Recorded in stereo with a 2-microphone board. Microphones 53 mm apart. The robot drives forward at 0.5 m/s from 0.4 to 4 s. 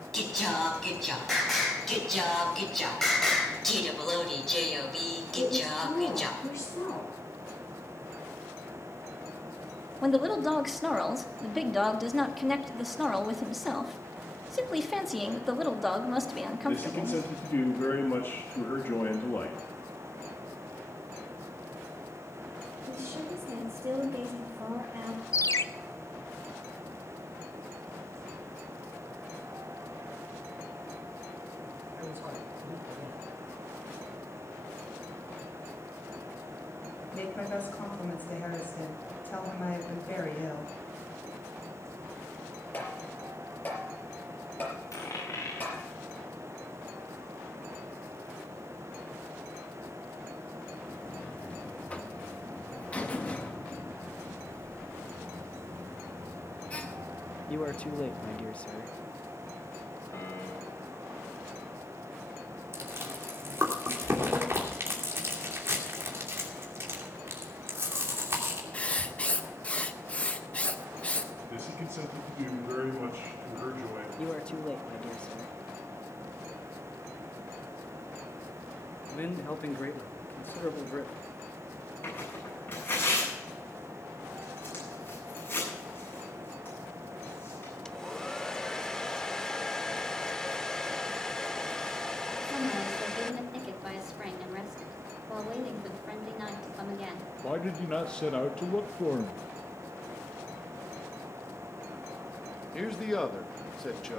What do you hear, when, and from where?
0.1 s singing: 5° left (ahead or behind), 4.5 m
5.3 s a woman speaking: 60° left (ahead or behind), 9 m
10.0 s a woman speaking: 5° right (ahead or behind), 1.6 m
16.7 s a man speaking: 50° left (ahead or behind), 1.6 m
22.9 s a woman speaking: 60° right (ahead or behind), 4.5 m
25.3 s a ringtone: 75° left (ahead or behind), 0.6 m
32.0 s a man speaking: 45° right (ahead or behind), 4.5 m
37.1 s a woman speaking: 35° left (ahead or behind), 4 m
42.7 s tapping: 35° left (ahead or behind), 5 m
44.9 s a dropped coin: 70° left (ahead or behind), 5 m
50.9 s a buzzer: 25° left (ahead or behind), 1.3 m
57.5 s a man speaking: 25° left (ahead or behind), 0.6 m
60.1 s a piano: 55° left (ahead or behind), 5 m
62.7 s chewing: 50° right (ahead or behind), 2.5 m
68.7 s writing: 25° left (ahead or behind), 0.7 m
71.5 s a man speaking: 55° right (ahead or behind), 4.5 m
74.2 s a man speaking: 20° left (ahead or behind), 0.9 m
79.1 s a man speaking: 35° left (ahead or behind), 1.1 m
82.0 s tearing paper: 45° left (ahead or behind), 8.5 m
87.8 s a hair dryer: 10° left (ahead or behind), 0.9 m
92.3 s a woman speaking: 10° right (ahead or behind), 2.5 m
97.4 s a man speaking: 20° left (ahead or behind), 0.7 m
102.7 s a man speaking: 10° left (ahead or behind), 1.1 m